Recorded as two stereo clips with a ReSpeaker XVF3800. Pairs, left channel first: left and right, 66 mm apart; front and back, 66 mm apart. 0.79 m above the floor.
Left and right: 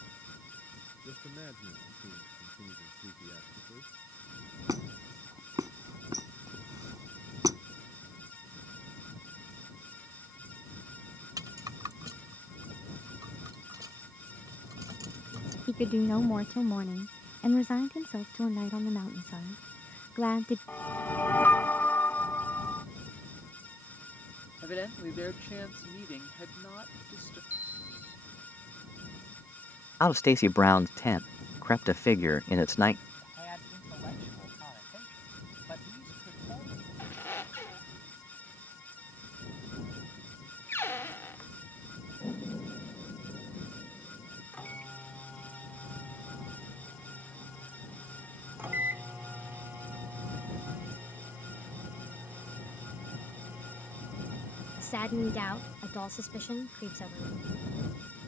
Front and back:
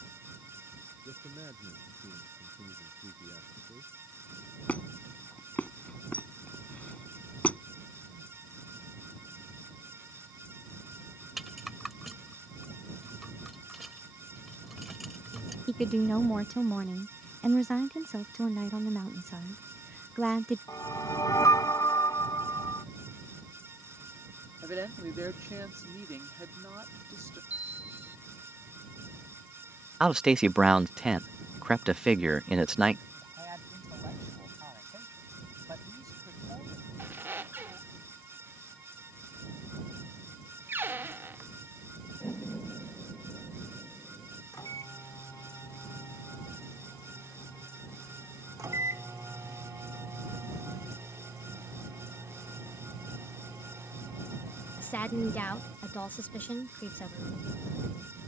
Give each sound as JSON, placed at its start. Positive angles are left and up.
{"t": 1.0, "sound": "a man speaking", "azimuth_deg": -170}
{"t": 4.7, "sound": "a squeak", "azimuth_deg": -70}
{"t": 11.4, "sound": "a rattle", "azimuth_deg": -90}
{"t": 15.7, "sound": "a woman speaking", "azimuth_deg": 80}
{"t": 20.7, "sound": "a whoosh", "azimuth_deg": 30}
{"t": 24.6, "sound": "a woman speaking", "azimuth_deg": 145}
{"t": 27.5, "sound": "a chime", "azimuth_deg": 115}
{"t": 30.0, "sound": "a man speaking", "azimuth_deg": 105}
{"t": 33.1, "sound": "a man speaking", "azimuth_deg": 150}
{"t": 37.0, "sound": "a squeak", "azimuth_deg": 135}
{"t": 42.2, "sound": "a door slam", "azimuth_deg": 55}
{"t": 44.5, "sound": "a microwave", "azimuth_deg": 20}
{"t": 48.6, "sound": "a microwave", "azimuth_deg": -145}
{"t": 54.8, "sound": "a woman speaking", "azimuth_deg": 50}